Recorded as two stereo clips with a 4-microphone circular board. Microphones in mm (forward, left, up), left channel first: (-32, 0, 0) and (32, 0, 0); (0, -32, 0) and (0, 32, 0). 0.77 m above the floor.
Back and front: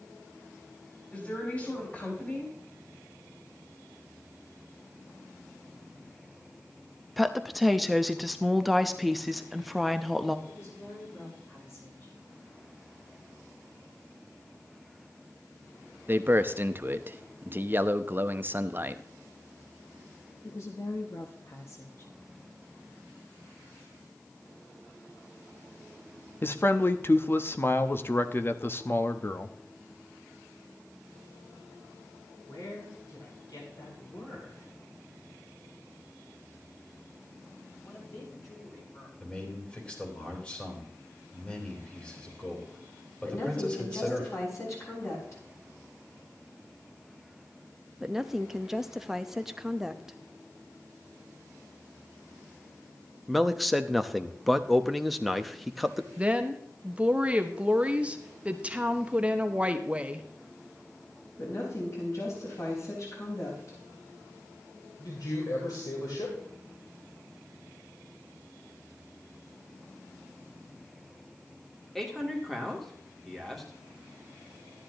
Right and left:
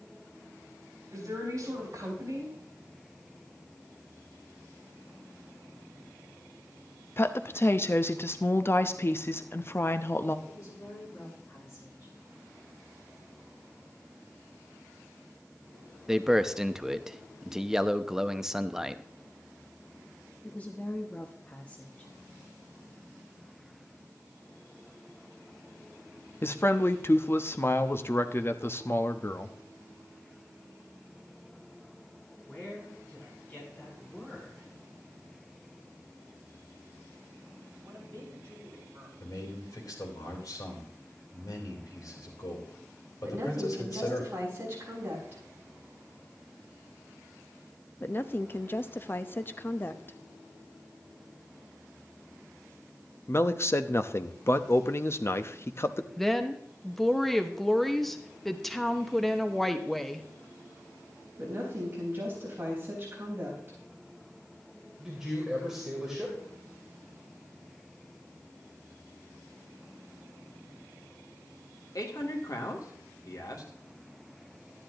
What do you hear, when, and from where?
1.1 s a woman speaking: 115° left, 4 m
7.2 s a woman speaking: 90° right, 0.6 m
10.5 s a woman speaking: 130° right, 6.5 m
16.1 s a man speaking: 15° left, 0.6 m
20.4 s a woman speaking: 155° right, 0.9 m
26.4 s a man speaking: 135° right, 0.8 m
32.5 s a man speaking: 165° right, 5.5 m
37.8 s a woman speaking: 145° left, 6.5 m
39.2 s a man speaking: 110° right, 3.5 m
43.2 s a woman speaking: 140° left, 7 m
48.0 s a woman speaking: 80° right, 0.7 m
53.3 s a man speaking: 90° right, 0.7 m
56.2 s a woman speaking: 10° right, 0.9 m
61.4 s a woman speaking: 145° left, 4 m
65.0 s a man speaking: 170° left, 2.5 m
72.0 s a man speaking: 95° right, 2.5 m